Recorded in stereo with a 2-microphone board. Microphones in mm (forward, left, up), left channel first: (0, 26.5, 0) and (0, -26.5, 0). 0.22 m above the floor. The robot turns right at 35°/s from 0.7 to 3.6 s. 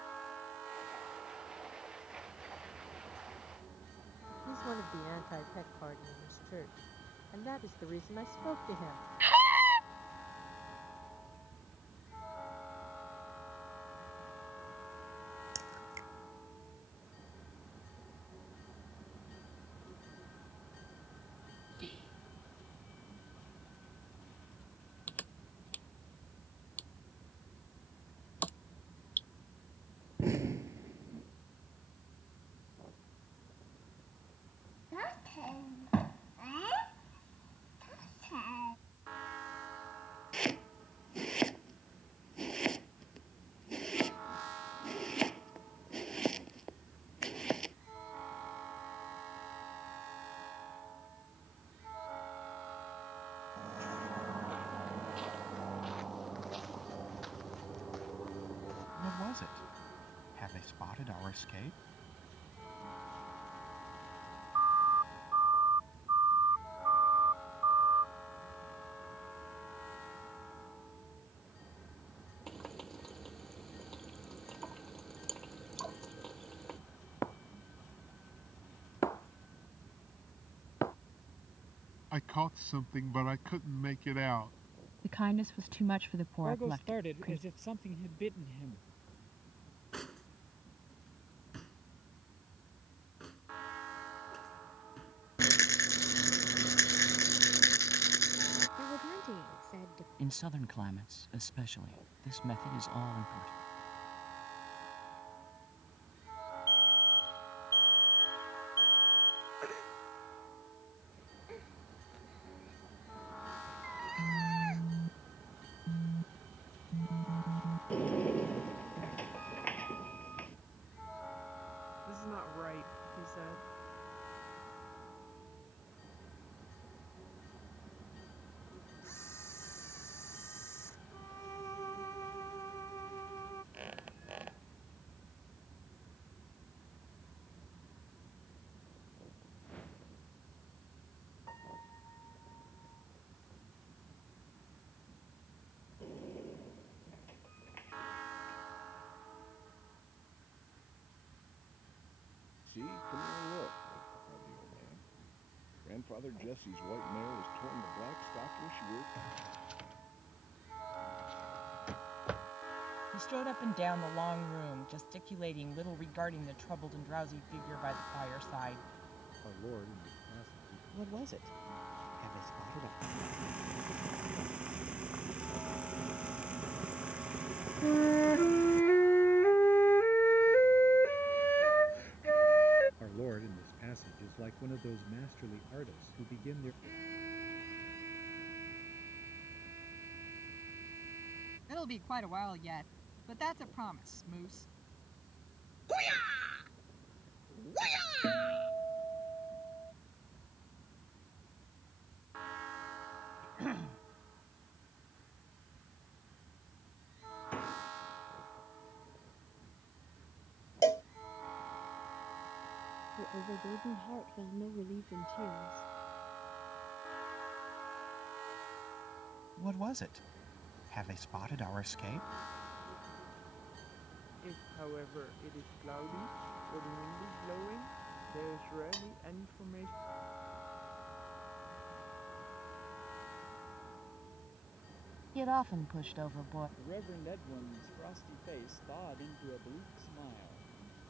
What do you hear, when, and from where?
4.5 s a woman speaking: 50° left (ahead or behind)
9.2 s a scream: 40° right (ahead or behind)
15.6 s a crack: 80° right
21.7 s whispering: 10° left (ahead or behind)
25.1 s crushing: 30° left (ahead or behind)
30.2 s an explosion: 75° right (ahead or behind)
34.9 s a child speaking: 25° left (ahead or behind)
40.3 s chopping: 10° left (ahead or behind)
47.2 s scissors: 80° left
53.6 s footsteps: 65° right (ahead or behind); by 58.9 s 5° left (ahead or behind)
59.0 s a man speaking: 30° left (ahead or behind)
64.5 s a siren: 75° right (ahead or behind); by 68.0 s 70° right (ahead or behind)
72.5 s a running tap: 5° left (ahead or behind)
77.2 s breaking glass: 60° left (ahead or behind)
82.1 s a man speaking: 30° right (ahead or behind)
85.0 s a woman speaking: 30° right (ahead or behind)
86.4 s a man speaking: centre (ahead or behind)
89.9 s cutlery clinking: 10° left (ahead or behind)
95.4 s a rattle: 75° left (ahead or behind)
98.8 s a woman speaking: 10° left (ahead or behind)
100.2 s a man speaking: 10° left (ahead or behind)
106.7 s a fire alarm: 60° left (ahead or behind)
109.6 s a baby crying: 10° right (ahead or behind)
114.0 s a phone buzzing: 70° left (ahead or behind)
117.9 s a sliding door: 25° left (ahead or behind)
122.1 s a woman speaking: 15° right (ahead or behind)
129.0 s a camera shutter: 50° left (ahead or behind)
131.1 s a violin: 80° left
133.7 s a squeak: 30° right (ahead or behind)
139.5 s a whoosh: 25° left (ahead or behind)
141.5 s a piano: 80° left
146.0 s a sliding door: 45° left (ahead or behind)
152.7 s a man speaking: 40° left (ahead or behind)
159.2 s a drawer: 25° right (ahead or behind)
163.1 s a woman speaking: 20° left (ahead or behind)
169.4 s a man speaking: 60° left (ahead or behind)
170.9 s a man speaking: 70° right (ahead or behind)
173.0 s frying: 20° right (ahead or behind)
177.8 s a flute: 40° left (ahead or behind)
183.0 s a man speaking: 50° left (ahead or behind)
186.8 s a violin: 75° right (ahead or behind)
191.7 s a woman speaking: 10° left (ahead or behind)
195.9 s a shout: 10° right (ahead or behind)
198.2 s a guitar: 40° left (ahead or behind)
203.4 s a cough: 25° right (ahead or behind)
207.5 s a door slam: 30° left (ahead or behind)
210.8 s a cowbell: 80° left
213.2 s a woman speaking: 30° left (ahead or behind)
219.6 s a man speaking: 10° left (ahead or behind)
224.4 s a woman speaking: 30° right (ahead or behind)
228.9 s cutlery clinking: 30° left (ahead or behind)
235.3 s a woman speaking: 25° right (ahead or behind)
236.8 s a man speaking: 65° left (ahead or behind)